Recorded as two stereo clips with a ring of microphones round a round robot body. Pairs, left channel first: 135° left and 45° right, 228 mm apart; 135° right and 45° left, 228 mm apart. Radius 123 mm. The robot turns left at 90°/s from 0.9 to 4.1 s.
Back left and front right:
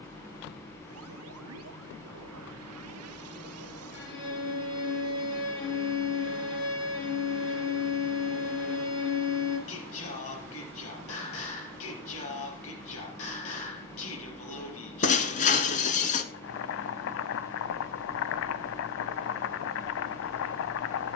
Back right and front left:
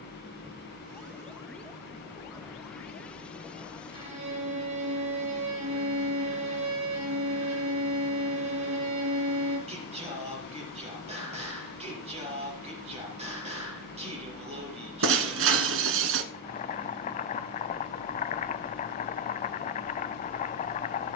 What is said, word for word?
Good job, good job. Good job, good job. Keep it loaded.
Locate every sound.
3.9 s a violin: 70° left, 8 m; by 9.6 s 55° left, 8 m
9.7 s singing: 110° left, 5 m
15.0 s breaking glass: 75° left, 1.0 m
16.3 s boiling: 165° left, 0.5 m